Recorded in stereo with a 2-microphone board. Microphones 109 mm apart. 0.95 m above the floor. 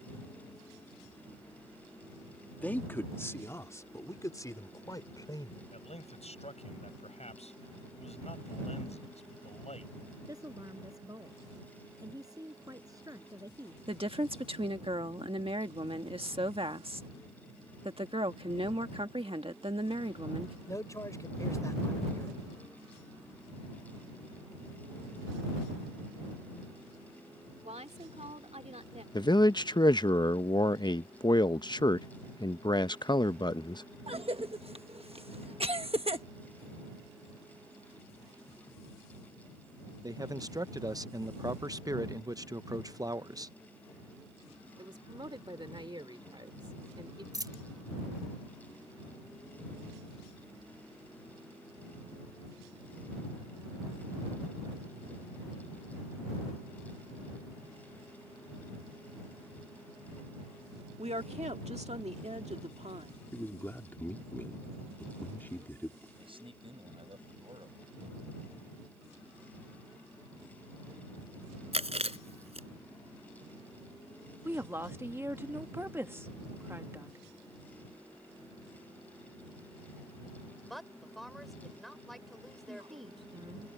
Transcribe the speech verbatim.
They couldn't see us, but we could see them quite plainly. At length it struck him that perhaps it was not the lenses, but the light. This alarmed us both, and he seemed quite struck of a heat. The difference between a girl and a married woman is so vast that the girl can no more comprehend it than the married woman. No charge can pierce that line of hearing. Why so called, I do not know. The village treasurer wore a boiled shirt and brass collar buttons. They have instructed us in the proper spirit in which to approach flowers. It was promoted by the Nairi tribes, and it... We are camped just on the edge of the pond. She was glad to meet me, but when she did it... I sneaked in when I left the door open. We have lost a year to no purpose, cried Dot. But the farmers did not like to lose their beans.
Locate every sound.
2.6 s a man speaking: 15° left (ahead or behind); by 5.6 s 35° left (ahead or behind)
5.7 s a man speaking: 80° left
10.3 s a woman speaking: 35° right (ahead or behind)
13.9 s a woman speaking: 55° right (ahead or behind)
20.7 s a man speaking: 30° left (ahead or behind)
27.6 s a woman speaking: 85° right
29.1 s a man speaking: 40° left (ahead or behind)
34.1 s a cough: 60° right (ahead or behind)
40.0 s a man speaking: 35° right (ahead or behind)
44.8 s a woman speaking: 50° right (ahead or behind)
47.3 s a dropped coin: 35° right (ahead or behind)
61.0 s a woman speaking: 80° right
63.3 s a man speaking: 20° left (ahead or behind)
66.2 s a man speaking: 55° right (ahead or behind)
71.7 s chewing: 70° right (ahead or behind)
74.5 s a woman speaking: 20° right (ahead or behind)
80.6 s a woman speaking: centre (ahead or behind)
82.7 s a woman speaking: 50° right (ahead or behind)